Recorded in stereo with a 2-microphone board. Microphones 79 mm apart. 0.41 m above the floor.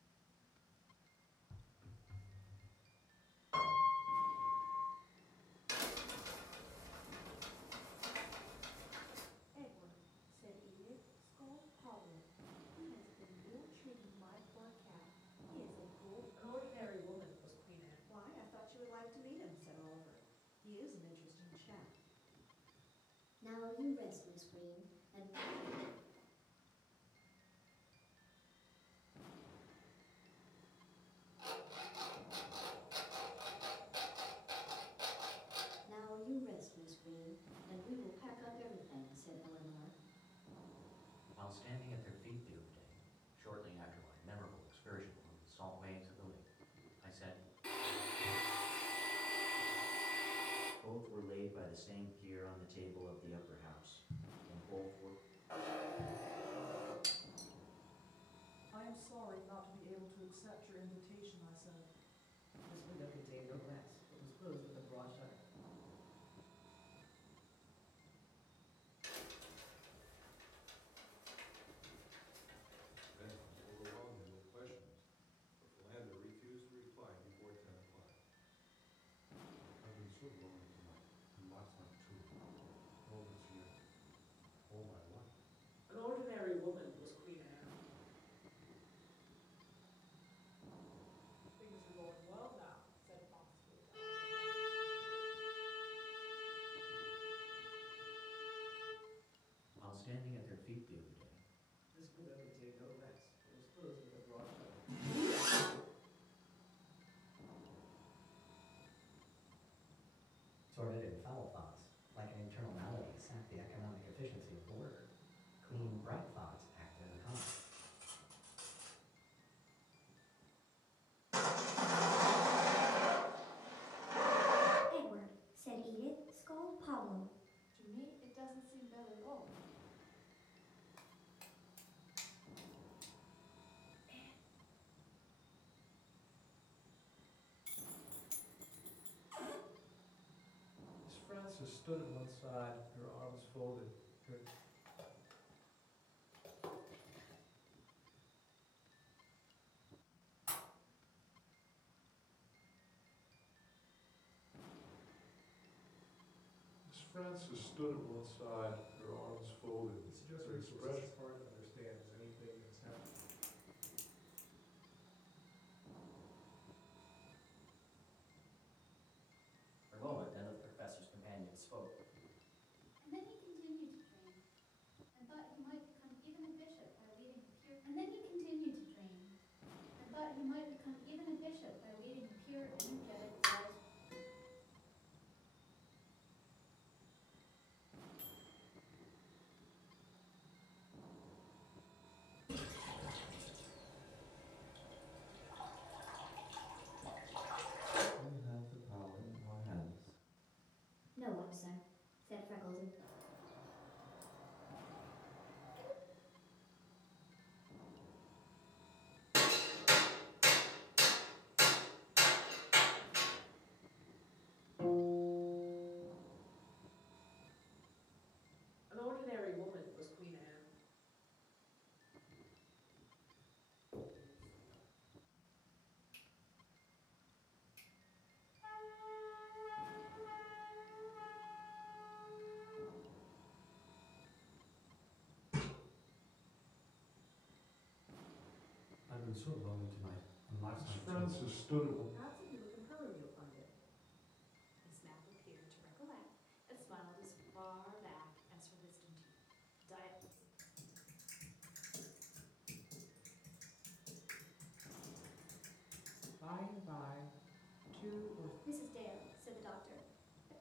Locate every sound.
1.5 s footsteps: 25° left (ahead or behind), 1.2 m; by 2.7 s 25° right (ahead or behind), 0.8 m
3.5 s a piano: 50° right (ahead or behind), 1.2 m
5.7 s a crack: 40° right (ahead or behind), 0.8 m
9.5 s a woman speaking: 35° right (ahead or behind), 1.2 m
16.4 s a woman speaking: 35° right (ahead or behind), 1.7 m
18.1 s a woman speaking: 25° left (ahead or behind), 0.8 m
23.4 s a woman speaking: 40° right (ahead or behind), 1.3 m
25.3 s a zipper: 30° right (ahead or behind), 1.2 m
31.4 s an alarm clock: 55° right (ahead or behind), 0.6 m
35.9 s a woman speaking: 5° right (ahead or behind), 1.2 m
41.4 s a man speaking: 10° right (ahead or behind), 1.6 m
47.6 s a blender: 15° left (ahead or behind), 0.9 m
50.8 s a man speaking: 25° right (ahead or behind), 1.6 m
54.1 s a thud: 30° left (ahead or behind), 0.9 m
55.5 s a zipper: 25° left (ahead or behind), 0.8 m
57.0 s breaking glass: 50° right (ahead or behind), 0.6 m
58.7 s a woman speaking: 20° left (ahead or behind), 1.0 m
62.7 s a man speaking: 20° left (ahead or behind), 0.9 m
69.0 s a crack: 45° right (ahead or behind), 1.4 m
73.1 s a man speaking: 20° right (ahead or behind), 0.9 m
79.8 s a man speaking: 25° right (ahead or behind), 1.6 m
85.9 s a woman speaking: 30° right (ahead or behind), 1.5 m
91.6 s a woman speaking: 15° right (ahead or behind), 1.1 m
93.9 s a violin: centre (ahead or behind), 1.2 m
99.8 s a man speaking: 5° right (ahead or behind), 1.6 m
101.9 s a man speaking: 30° right (ahead or behind), 1.3 m
104.9 s a zipper: 50° right (ahead or behind), 0.7 m
110.7 s a man speaking: 35° right (ahead or behind), 1.7 m
117.3 s cutlery clinking: 40° right (ahead or behind), 1.4 m
121.3 s sawing: 40° right (ahead or behind), 0.8 m
124.9 s a woman speaking: 10° left (ahead or behind), 1.4 m
127.7 s a woman speaking: 5° right (ahead or behind), 1.1 m
131.0 s footsteps: 5° left (ahead or behind), 1.0 m; by 133.1 s 70° right (ahead or behind), 1.2 m
134.1 s whispering: 5° right (ahead or behind), 1.4 m
137.7 s keys jangling: 10° right (ahead or behind), 0.5 m
139.3 s a cupboard door: 25° right (ahead or behind), 0.6 m
141.0 s a man speaking: 5° right (ahead or behind), 1.5 m
144.5 s a rattle: 15° left (ahead or behind), 0.6 m
150.5 s a pop: 30° right (ahead or behind), 1.7 m
156.8 s a man speaking: 5° left (ahead or behind), 1.0 m
160.1 s a man speaking: 40° right (ahead or behind), 1.8 m
163.1 s a crack: 50° right (ahead or behind), 0.7 m
169.9 s a man speaking: 40° right (ahead or behind), 1.6 m
173.0 s a woman speaking: 30° right (ahead or behind), 2.0 m
177.8 s a woman speaking: 30° right (ahead or behind), 1.8 m
182.8 s a pop: 5° right (ahead or behind), 0.6 m
184.1 s a guitar: 10° left (ahead or behind), 0.9 m
188.2 s a microwave: 15° right (ahead or behind), 0.6 m
192.5 s a splash: 65° right (ahead or behind), 1.1 m
198.2 s a man speaking: 35° right (ahead or behind), 1.7 m
201.2 s a woman speaking: 15° left (ahead or behind), 1.6 m
203.0 s a bird: 75° right (ahead or behind), 0.8 m
209.3 s hammering: 35° right (ahead or behind), 0.5 m
214.8 s a guitar: 40° right (ahead or behind), 1.4 m
218.9 s a woman speaking: 15° right (ahead or behind), 0.8 m
223.9 s a finger snap: 40° right (ahead or behind), 1.3 m
228.6 s a flute: 5° left (ahead or behind), 1.5 m
235.5 s a splash: 35° right (ahead or behind), 1.6 m
239.1 s a man speaking: 35° right (ahead or behind), 1.8 m
240.8 s a man speaking: 20° right (ahead or behind), 1.2 m
242.1 s a woman speaking: 30° right (ahead or behind), 1.4 m
244.8 s a woman speaking: 5° left (ahead or behind), 0.7 m
250.2 s typing on a keyboard: 50° right (ahead or behind), 1.2 m
256.4 s a woman speaking: 15° left (ahead or behind), 0.9 m
258.6 s a woman speaking: 5° right (ahead or behind), 0.8 m